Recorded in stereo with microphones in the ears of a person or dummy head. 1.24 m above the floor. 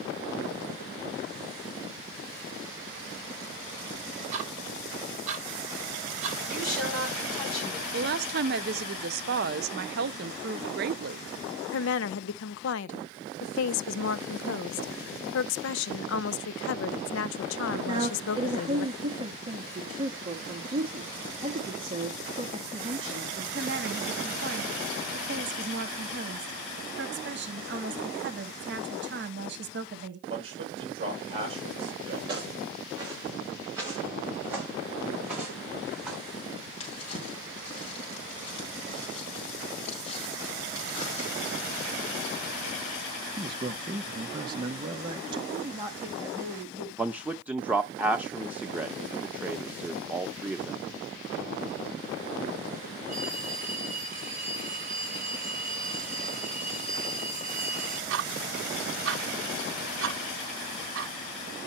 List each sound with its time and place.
4.3 s ticking: 40° right (ahead or behind), 2.5 m
6.5 s a woman speaking: 5° left (ahead or behind), 5.5 m
7.9 s a woman speaking: 55° right (ahead or behind), 0.8 m
11.7 s a woman speaking: 65° left (ahead or behind), 0.6 m
17.9 s a woman speaking: 25° right (ahead or behind), 2.0 m
23.5 s a woman speaking: 60° right (ahead or behind), 1.0 m
30.3 s a man speaking: 25° right (ahead or behind), 5 m
32.3 s footsteps: 25° right (ahead or behind), 6.5 m; by 36.2 s centre (ahead or behind), 8.5 m
36.8 s a drawer: 40° left (ahead or behind), 4 m
43.4 s a man speaking: 25° right (ahead or behind), 1.2 m
45.5 s a woman speaking: 10° right (ahead or behind), 1.9 m
47.0 s a man speaking: 10° right (ahead or behind), 0.6 m
53.1 s a phone ringing: 40° right (ahead or behind), 5 m
58.1 s ticking: 70° right (ahead or behind), 0.6 m